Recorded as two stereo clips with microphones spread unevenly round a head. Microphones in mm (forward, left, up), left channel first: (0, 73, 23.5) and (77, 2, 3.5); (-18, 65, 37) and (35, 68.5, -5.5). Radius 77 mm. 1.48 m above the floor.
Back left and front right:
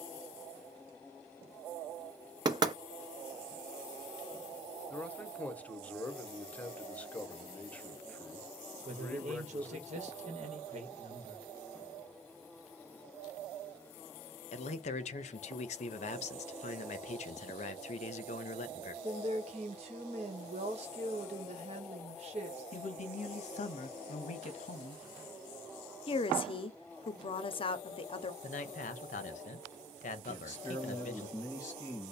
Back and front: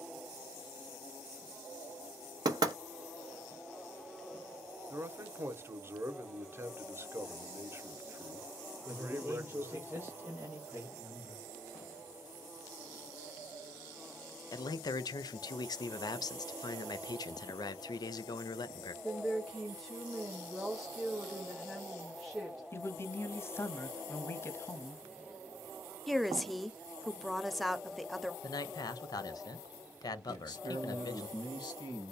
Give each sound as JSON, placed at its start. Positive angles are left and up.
{"t": 2.5, "sound": "knocking", "azimuth_deg": -45, "distance_m": 0.6}
{"t": 4.9, "sound": "a man speaking", "azimuth_deg": 60, "distance_m": 0.8}
{"t": 8.8, "sound": "a man speaking", "azimuth_deg": -50, "distance_m": 0.9}
{"t": 14.5, "sound": "a man speaking", "azimuth_deg": 155, "distance_m": 0.6}
{"t": 19.0, "sound": "a woman speaking", "azimuth_deg": -80, "distance_m": 1.1}
{"t": 22.7, "sound": "a man speaking", "azimuth_deg": 125, "distance_m": 0.7}
{"t": 26.1, "sound": "a woman speaking", "azimuth_deg": 100, "distance_m": 0.6}
{"t": 28.4, "sound": "a man speaking", "azimuth_deg": 160, "distance_m": 0.6}
{"t": 30.3, "sound": "a man speaking", "azimuth_deg": -150, "distance_m": 1.4}